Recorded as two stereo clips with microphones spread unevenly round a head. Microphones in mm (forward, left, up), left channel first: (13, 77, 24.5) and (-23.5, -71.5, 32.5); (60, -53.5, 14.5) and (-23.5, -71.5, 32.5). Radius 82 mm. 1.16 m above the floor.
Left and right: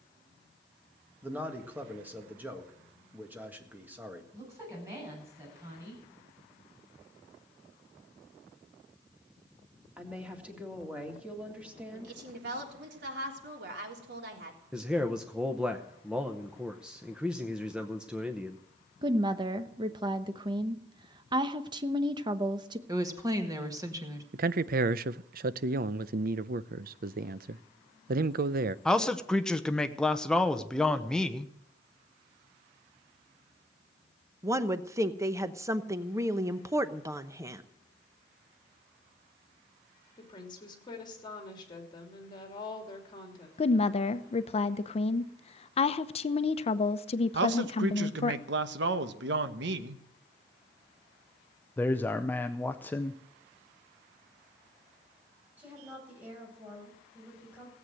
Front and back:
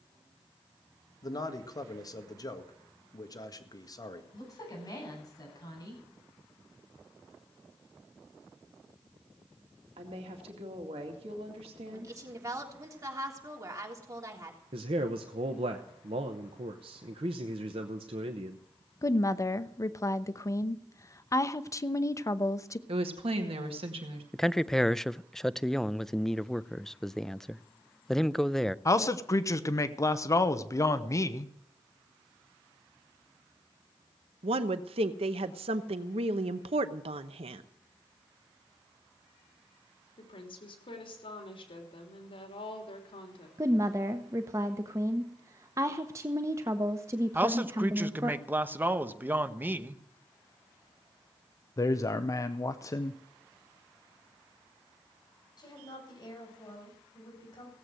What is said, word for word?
The naughty cleverness of the joke, which I should be sorry. Looks like a man, said Connie. I may have to go away, you'll understand? When Itching developed, went to the hospital where I was told I had. His hair was coal black, long and coarse, increasing his resemblance to an Indian. Good mother, replied the queen, I have too many troubles to... It was plain they were cinching their... The country parish of Chatillon was in need of workers, was the answer. Let him go there. How such creatures can make glass at all is beyond me. One would think they had something really important on hand. The prince was quite astonished at them and at all their content. Good mother, replied the queen, I have too many troubles to be pleasant company. How such creatures can make glass at all is beyond me. There's our man, Watson. Should we not get air for we would become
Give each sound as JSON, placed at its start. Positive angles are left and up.
{"t": 1.2, "sound": "a man speaking", "azimuth_deg": -25, "distance_m": 1.8}
{"t": 4.3, "sound": "a woman speaking", "azimuth_deg": -30, "distance_m": 9.0}
{"t": 10.0, "sound": "a woman speaking", "azimuth_deg": 175, "distance_m": 2.5}
{"t": 11.9, "sound": "a woman speaking", "azimuth_deg": -115, "distance_m": 3.5}
{"t": 14.7, "sound": "a man speaking", "azimuth_deg": 170, "distance_m": 0.9}
{"t": 19.0, "sound": "a woman speaking", "azimuth_deg": -40, "distance_m": 0.9}
{"t": 22.9, "sound": "a woman speaking", "azimuth_deg": -170, "distance_m": 1.9}
{"t": 24.3, "sound": "a man speaking", "azimuth_deg": -70, "distance_m": 0.6}
{"t": 28.9, "sound": "a man speaking", "azimuth_deg": -5, "distance_m": 0.9}
{"t": 34.4, "sound": "a woman speaking", "azimuth_deg": -175, "distance_m": 0.9}
{"t": 40.2, "sound": "a woman speaking", "azimuth_deg": 15, "distance_m": 3.0}
{"t": 43.6, "sound": "a woman speaking", "azimuth_deg": 125, "distance_m": 0.8}
{"t": 47.4, "sound": "a man speaking", "azimuth_deg": -100, "distance_m": 1.0}
{"t": 51.8, "sound": "a man speaking", "azimuth_deg": 5, "distance_m": 0.6}
{"t": 55.6, "sound": "a woman speaking", "azimuth_deg": -25, "distance_m": 6.0}